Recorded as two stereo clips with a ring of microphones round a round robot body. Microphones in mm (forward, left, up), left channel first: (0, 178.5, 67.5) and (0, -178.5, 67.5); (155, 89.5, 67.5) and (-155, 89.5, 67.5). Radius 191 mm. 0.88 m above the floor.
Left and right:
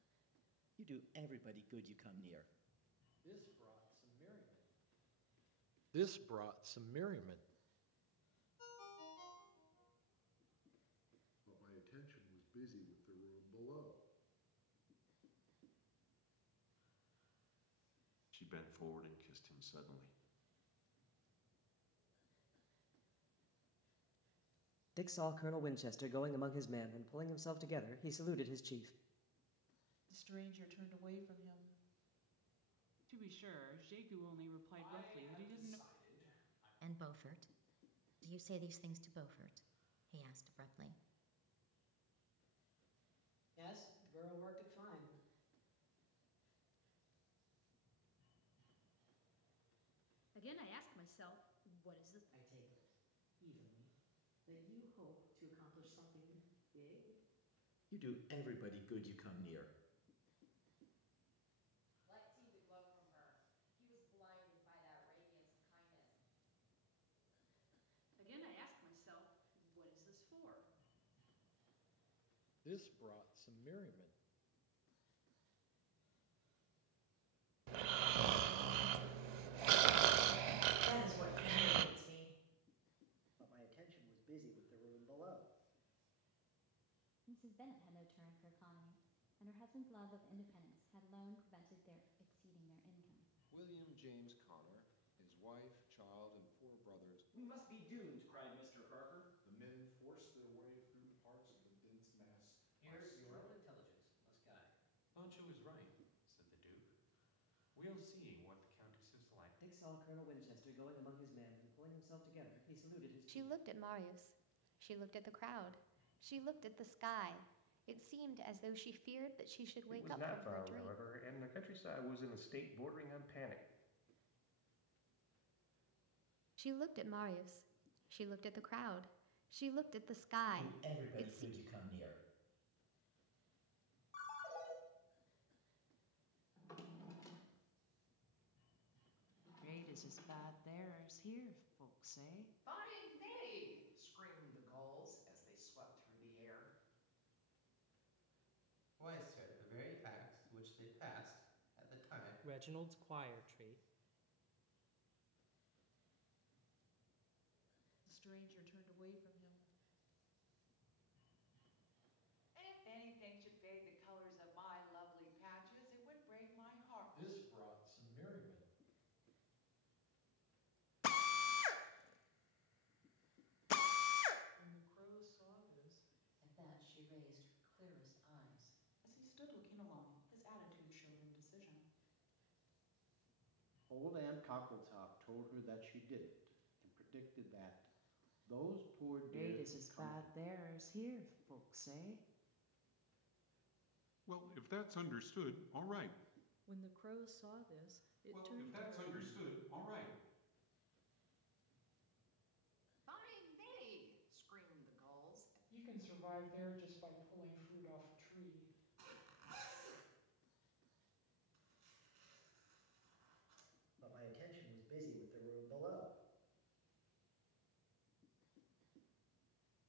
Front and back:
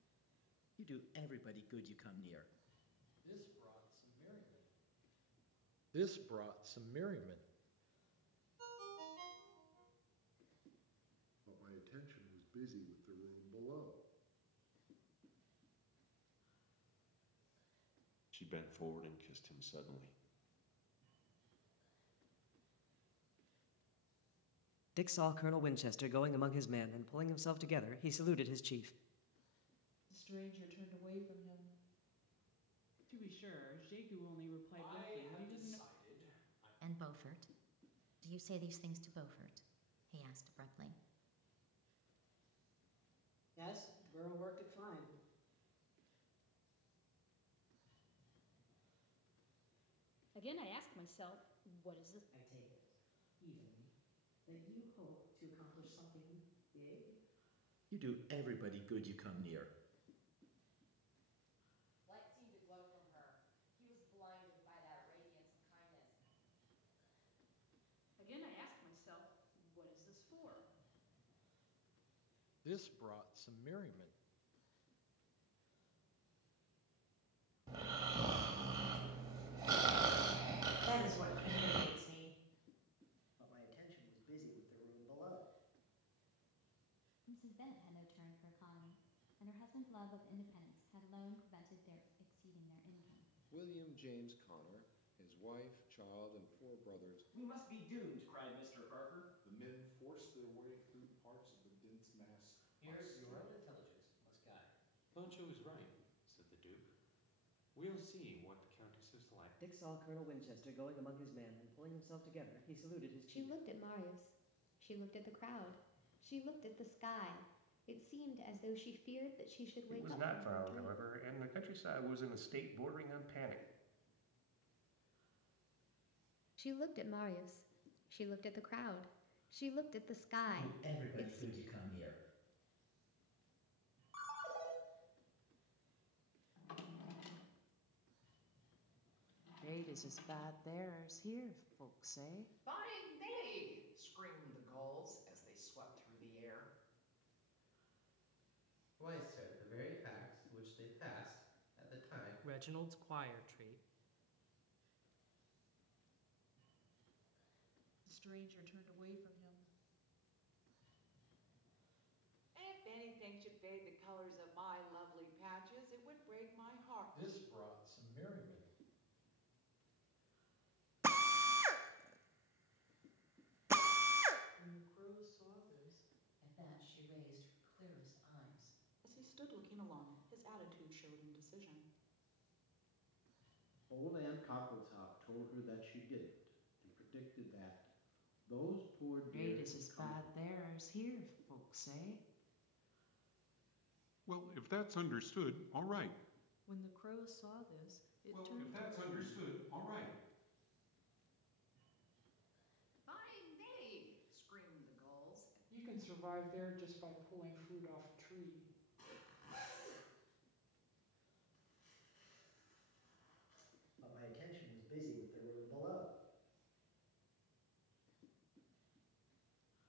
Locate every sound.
0.8 s a man speaking: 30° right, 0.6 m
3.2 s a man speaking: 5° right, 3 m
5.9 s a man speaking: 130° right, 0.5 m
8.6 s a ringtone: 130° left, 1.4 m
11.5 s a man speaking: 140° left, 1.8 m
18.3 s a man speaking: 65° left, 1.2 m
25.0 s a man speaking: 10° left, 0.5 m
30.1 s a woman speaking: 70° right, 1.6 m
33.1 s a woman speaking: 60° right, 0.8 m
34.8 s a man speaking: 70° left, 4 m
36.8 s a woman speaking: 140° right, 0.7 m
43.6 s a man speaking: 80° left, 3 m
50.4 s a woman speaking: 65° left, 1.0 m
52.3 s a man speaking: 35° right, 2.5 m
57.9 s a man speaking: 140° left, 1.0 m
62.1 s a woman speaking: 65° left, 5.5 m
68.2 s a woman speaking: 35° right, 2.5 m
72.7 s a man speaking: 20° left, 0.6 m
77.7 s snoring: 100° right, 0.7 m
80.8 s a woman speaking: 35° right, 4.5 m
83.4 s a man speaking: 5° right, 2.5 m
87.3 s a woman speaking: 5° left, 1.2 m
93.5 s a man speaking: 65° left, 1.1 m
97.3 s a man speaking: 25° left, 8 m
99.4 s a man speaking: 70° left, 3 m
102.8 s a man speaking: 65° left, 7 m
105.2 s a man speaking: 70° left, 2.5 m
109.6 s a man speaking: 85° left, 1.4 m
113.3 s a woman speaking: 70° right, 0.7 m
119.9 s a man speaking: 150° left, 1.1 m
126.6 s a woman speaking: 50° right, 0.6 m
130.5 s a man speaking: 65° right, 4.5 m
134.1 s a ringtone: 110° left, 3 m
136.6 s a drawer: 10° left, 1.0 m
139.6 s a woman speaking: 80° left, 1.0 m
142.7 s a woman speaking: 65° left, 4.5 m
149.0 s a man speaking: 55° right, 3.5 m
152.4 s a man speaking: 160° right, 0.6 m
158.1 s a woman speaking: 140° left, 1.3 m
162.6 s a woman speaking: 105° left, 2.5 m
167.2 s a man speaking: 80° left, 5.5 m
171.0 s a drill: 95° left, 0.9 m
174.6 s a woman speaking: 50° right, 2.5 m
176.4 s a woman speaking: 10° right, 6.5 m
179.0 s a woman speaking: 105° left, 3 m
183.9 s a man speaking: 50° right, 0.9 m
189.3 s a woman speaking: 10° right, 1.2 m
194.3 s a man speaking: 40° left, 0.8 m
196.7 s a woman speaking: 30° right, 0.9 m
198.3 s a man speaking: straight ahead, 7 m
203.1 s a woman speaking: 45° right, 1.7 m
205.7 s a woman speaking: 90° left, 4 m
209.0 s a zipper: 70° right, 2.5 m
214.0 s a man speaking: 35° right, 5 m